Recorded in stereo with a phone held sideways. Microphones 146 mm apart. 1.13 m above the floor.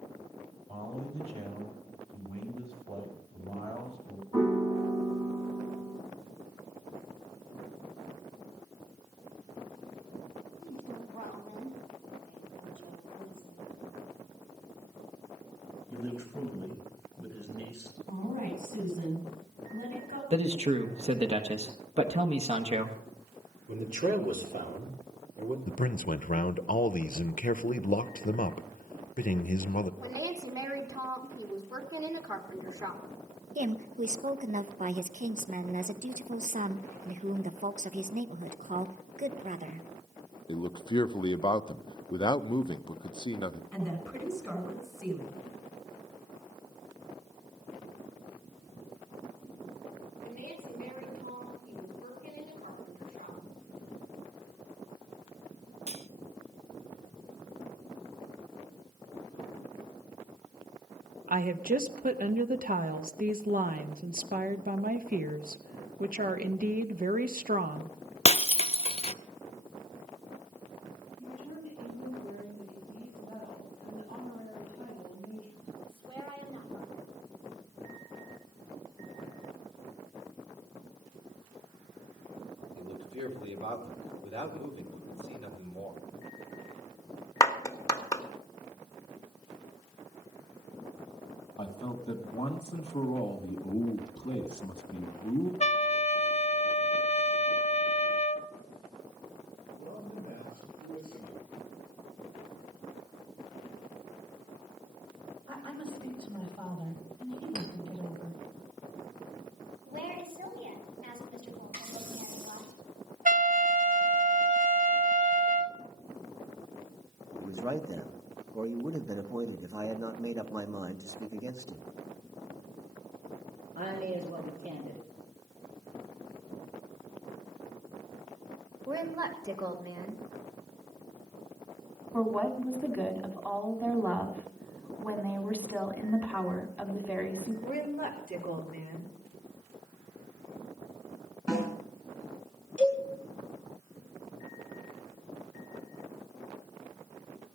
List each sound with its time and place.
0.7 s a man speaking: 45° right (ahead or behind), 6.5 m
4.3 s a piano: 25° right (ahead or behind), 3 m
10.6 s a woman speaking: 65° right (ahead or behind), 9 m
15.9 s a man speaking: 20° right (ahead or behind), 8.5 m
18.1 s a woman speaking: 70° right (ahead or behind), 10 m
20.3 s a man speaking: 45° right (ahead or behind), 1.0 m
23.7 s a man speaking: 75° right (ahead or behind), 3.5 m
25.7 s a man speaking: 65° left (ahead or behind), 0.7 m
30.0 s a woman speaking: 25° right (ahead or behind), 2.5 m
33.5 s a woman speaking: 60° right (ahead or behind), 0.8 m
40.5 s a man speaking: 30° left (ahead or behind), 0.5 m
43.7 s a woman speaking: 20° right (ahead or behind), 6.5 m
50.2 s a woman speaking: 75° right (ahead or behind), 8.5 m
55.9 s cutlery clinking: 50° right (ahead or behind), 1.0 m
61.3 s a woman speaking: 80° right, 1.0 m
68.2 s breaking glass: 45° left (ahead or behind), 0.5 m
71.2 s a woman speaking: 65° right (ahead or behind), 9.5 m
75.8 s a woman speaking: 35° right (ahead or behind), 5.5 m
82.8 s a man speaking: 50° right (ahead or behind), 3.5 m
87.4 s a clap: 25° left (ahead or behind), 1.4 m
91.6 s a man speaking: 40° left (ahead or behind), 1.5 m
95.6 s a trumpet: 50° left (ahead or behind), 0.5 m
99.7 s a man speaking: 75° right (ahead or behind), 8.5 m
105.5 s a woman speaking: 35° right (ahead or behind), 6.5 m
107.5 s a clink: 60° right (ahead or behind), 2.5 m
109.9 s a woman speaking: 70° right (ahead or behind), 7 m
111.7 s a running tap: 65° right (ahead or behind), 7 m
113.2 s a trumpet: 65° right (ahead or behind), 1.0 m
117.4 s a man speaking: 25° right (ahead or behind), 0.9 m
123.8 s a woman speaking: 75° right (ahead or behind), 3 m
128.9 s a woman speaking: 25° right (ahead or behind), 2 m
132.1 s a woman speaking: 10° right (ahead or behind), 3 m
137.6 s a woman speaking: 80° right, 3.5 m
141.5 s a snare drum: 20° right (ahead or behind), 9 m
142.8 s a cowbell: 60° right (ahead or behind), 5.5 m